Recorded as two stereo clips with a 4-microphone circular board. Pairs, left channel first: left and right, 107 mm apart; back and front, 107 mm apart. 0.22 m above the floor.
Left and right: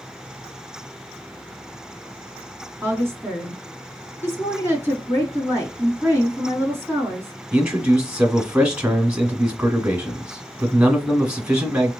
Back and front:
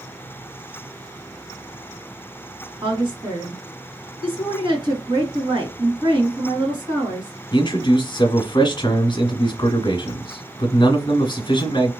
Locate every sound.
2.8 s a woman speaking: 25° right, 2 m
7.5 s a man speaking: 150° right, 1.3 m